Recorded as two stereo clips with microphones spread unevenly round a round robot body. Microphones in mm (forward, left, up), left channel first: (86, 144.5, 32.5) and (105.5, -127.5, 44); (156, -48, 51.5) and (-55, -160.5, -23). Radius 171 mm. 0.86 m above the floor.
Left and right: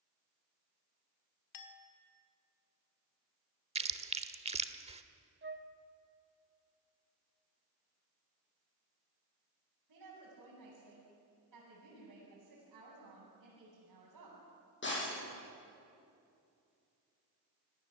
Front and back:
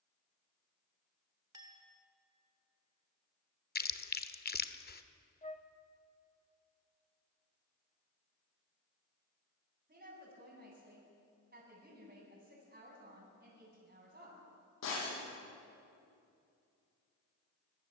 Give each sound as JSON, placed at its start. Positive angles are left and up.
{"t": 1.5, "sound": "a clink", "azimuth_deg": 125, "distance_m": 1.2}
{"t": 3.8, "sound": "chewing", "azimuth_deg": -20, "distance_m": 1.2}
{"t": 5.4, "sound": "a flute", "azimuth_deg": -35, "distance_m": 1.4}
{"t": 9.9, "sound": "a woman speaking", "azimuth_deg": -100, "distance_m": 7.0}
{"t": 14.8, "sound": "breaking glass", "azimuth_deg": 45, "distance_m": 8.0}